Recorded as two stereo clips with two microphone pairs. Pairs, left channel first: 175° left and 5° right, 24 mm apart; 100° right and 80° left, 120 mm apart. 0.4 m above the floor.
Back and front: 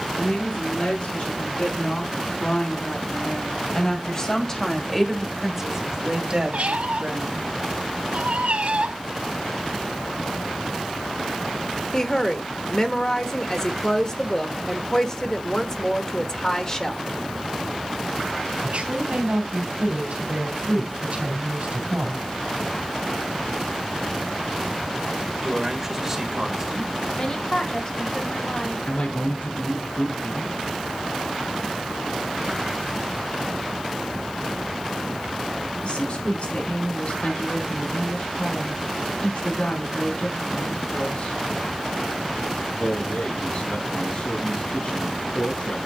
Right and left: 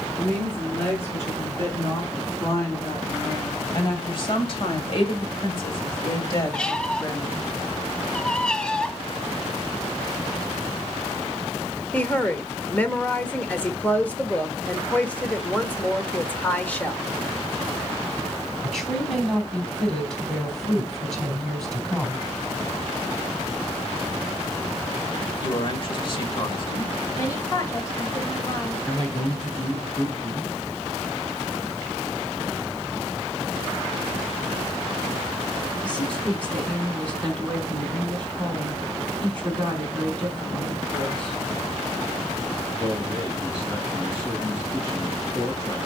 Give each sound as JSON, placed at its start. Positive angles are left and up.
{"t": 0.2, "sound": "a woman speaking", "azimuth_deg": -165, "distance_m": 6.5}
{"t": 6.5, "sound": "a squeak", "azimuth_deg": -15, "distance_m": 0.6}
{"t": 11.9, "sound": "a woman speaking", "azimuth_deg": -165, "distance_m": 1.2}
{"t": 18.6, "sound": "a woman speaking", "azimuth_deg": -10, "distance_m": 3.0}
{"t": 25.4, "sound": "a man speaking", "azimuth_deg": -75, "distance_m": 1.9}
{"t": 27.1, "sound": "a woman speaking", "azimuth_deg": -155, "distance_m": 1.7}
{"t": 28.9, "sound": "a man speaking", "azimuth_deg": 180, "distance_m": 4.5}
{"t": 35.8, "sound": "a woman speaking", "azimuth_deg": 180, "distance_m": 4.0}
{"t": 42.8, "sound": "a man speaking", "azimuth_deg": -165, "distance_m": 4.5}